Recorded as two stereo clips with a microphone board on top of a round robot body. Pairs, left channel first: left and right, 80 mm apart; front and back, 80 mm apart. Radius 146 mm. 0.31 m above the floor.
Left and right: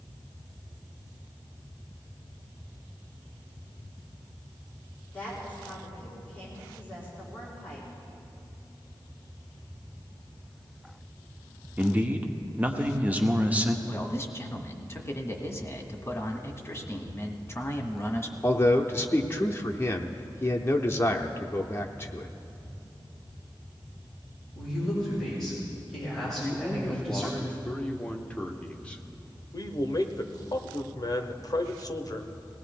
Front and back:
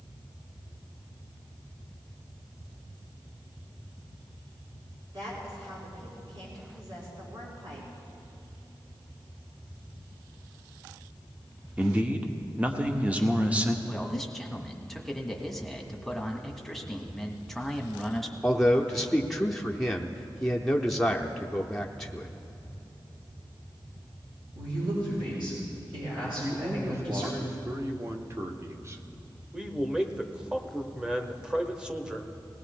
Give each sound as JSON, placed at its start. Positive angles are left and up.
{"t": 5.1, "sound": "a woman speaking", "azimuth_deg": 160, "distance_m": 5.0}
{"t": 11.8, "sound": "a man speaking", "azimuth_deg": -130, "distance_m": 1.1}
{"t": 13.9, "sound": "a man speaking", "azimuth_deg": 85, "distance_m": 1.6}
{"t": 18.4, "sound": "a man speaking", "azimuth_deg": 80, "distance_m": 0.9}
{"t": 24.6, "sound": "a woman speaking", "azimuth_deg": 175, "distance_m": 6.0}
{"t": 26.4, "sound": "a man speaking", "azimuth_deg": 155, "distance_m": 1.2}
{"t": 29.5, "sound": "a man speaking", "azimuth_deg": 105, "distance_m": 1.2}